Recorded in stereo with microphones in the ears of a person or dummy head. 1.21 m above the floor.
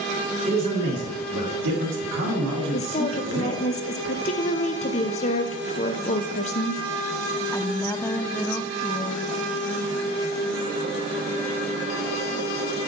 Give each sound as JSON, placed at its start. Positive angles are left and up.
{"t": 0.5, "sound": "a man speaking", "side_deg": -60, "distance_m": 1.9}
{"t": 2.7, "sound": "a woman speaking", "side_deg": 30, "distance_m": 0.6}
{"t": 7.5, "sound": "a woman speaking", "side_deg": 15, "distance_m": 0.5}